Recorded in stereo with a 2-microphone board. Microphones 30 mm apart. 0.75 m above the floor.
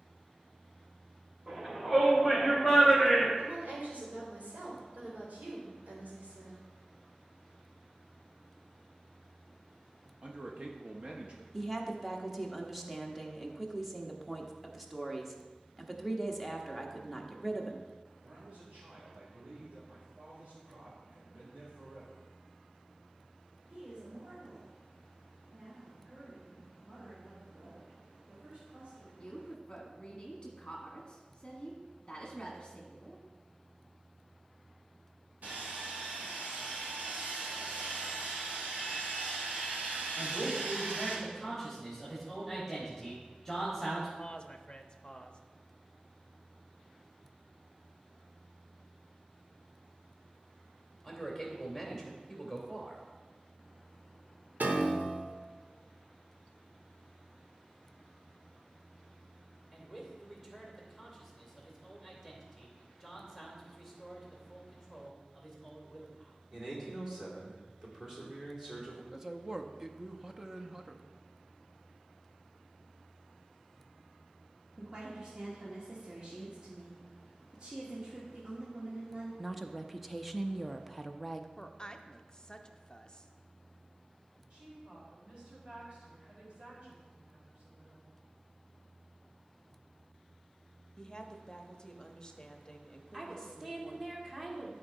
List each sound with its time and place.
1.5 s a shout: 25° right (ahead or behind), 3 m; by 3.3 s centre (ahead or behind), 3 m
3.4 s a woman speaking: 75° right (ahead or behind), 3.5 m
10.2 s a man speaking: 40° right (ahead or behind), 0.8 m
11.5 s a woman speaking: 5° right (ahead or behind), 1.1 m
18.2 s a man speaking: 65° right (ahead or behind), 2.5 m
23.7 s a woman speaking: 20° right (ahead or behind), 4 m
29.2 s a woman speaking: 25° left (ahead or behind), 1.4 m
35.4 s sawing: 65° right (ahead or behind), 3 m
40.2 s a man speaking: 5° left (ahead or behind), 1.8 m
44.2 s a man speaking: 30° left (ahead or behind), 0.7 m
51.0 s a man speaking: 5° right (ahead or behind), 2.5 m
54.6 s a piano: 85° right, 0.9 m
59.7 s a man speaking: 10° right (ahead or behind), 2.5 m
66.5 s a man speaking: 20° right (ahead or behind), 2.5 m
69.1 s a man speaking: 15° right (ahead or behind), 0.7 m
74.8 s a woman speaking: 35° right (ahead or behind), 1.5 m
79.4 s a woman speaking: 5° right (ahead or behind), 0.6 m
81.6 s a woman speaking: 25° left (ahead or behind), 0.6 m
84.5 s a woman speaking: 40° right (ahead or behind), 4.5 m
91.0 s a woman speaking: 30° left (ahead or behind), 0.8 m
93.1 s a woman speaking: 10° right (ahead or behind), 1.8 m